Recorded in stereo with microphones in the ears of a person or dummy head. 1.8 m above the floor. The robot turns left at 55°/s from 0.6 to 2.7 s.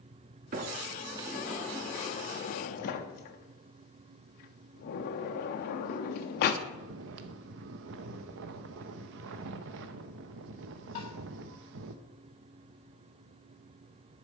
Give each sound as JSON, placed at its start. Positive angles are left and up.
{"t": 0.5, "sound": "a sliding door", "side_deg": -45, "distance_m": 0.7}
{"t": 6.6, "sound": "snoring", "side_deg": -65, "distance_m": 0.6}
{"t": 10.9, "sound": "tapping", "side_deg": 20, "distance_m": 1.5}